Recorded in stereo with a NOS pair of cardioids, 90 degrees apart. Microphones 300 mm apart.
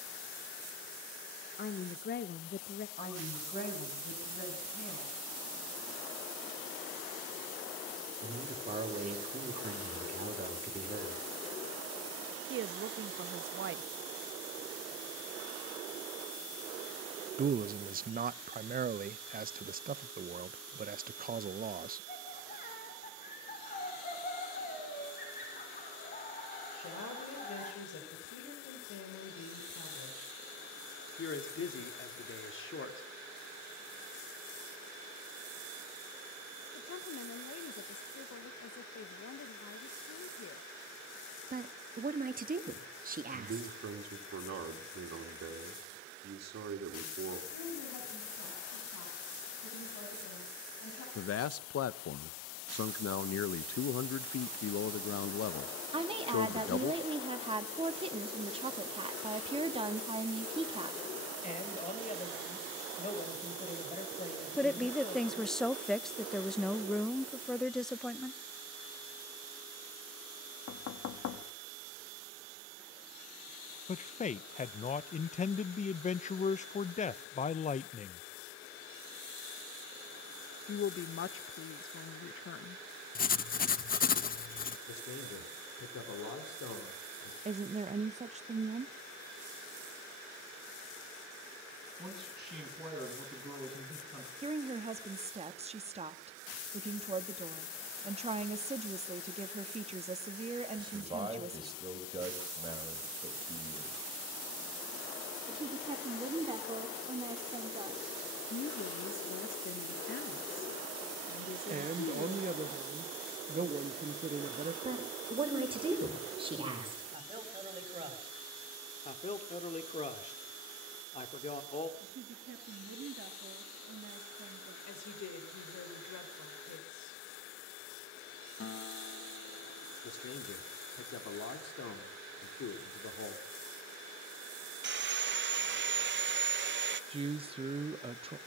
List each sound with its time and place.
1.6 s a woman speaking: 35° left, 0.9 m
3.0 s a woman speaking: 30° left, 8 m
8.2 s a man speaking: 25° right, 4 m
12.5 s a woman speaking: 45° right, 0.6 m
17.4 s a man speaking: 30° right, 0.5 m
22.1 s laughter: 30° left, 4 m
26.7 s a woman speaking: 55° left, 5.5 m
31.2 s a man speaking: 40° left, 3 m
36.7 s a woman speaking: 55° left, 1.5 m
41.5 s a woman speaking: 30° right, 1.6 m
43.3 s a man speaking: 50° right, 3 m
47.5 s a woman speaking: 70° left, 9 m
51.1 s a man speaking: 55° left, 0.8 m
55.9 s a woman speaking: 20° right, 2.5 m
61.4 s a man speaking: 25° left, 5.5 m
64.6 s a woman speaking: straight ahead, 0.6 m
70.7 s knocking: 65° left, 1.4 m
73.9 s a man speaking: 25° left, 0.5 m
80.7 s a woman speaking: 45° left, 0.9 m
83.2 s writing: 30° left, 0.7 m
84.9 s a man speaking: 65° left, 4 m
87.5 s a woman speaking: 25° right, 0.6 m
92.0 s a man speaking: straight ahead, 9 m
94.4 s a woman speaking: 20° right, 1.7 m
100.8 s a man speaking: 15° right, 4.5 m
105.5 s a woman speaking: 20° right, 2.5 m
108.5 s a woman speaking: 40° left, 2.5 m
111.7 s a man speaking: 25° right, 1.3 m
114.8 s a woman speaking: 15° right, 4.5 m
117.1 s a man speaking: 20° right, 5.5 m
119.0 s a man speaking: 20° left, 2.5 m
122.0 s a woman speaking: 40° right, 2.5 m
124.9 s a woman speaking: 65° left, 4.5 m
128.6 s a guitar: 45° left, 1.5 m
130.0 s a man speaking: 55° left, 3.5 m
134.8 s sawing: 40° right, 1.0 m
137.1 s a man speaking: 20° right, 0.9 m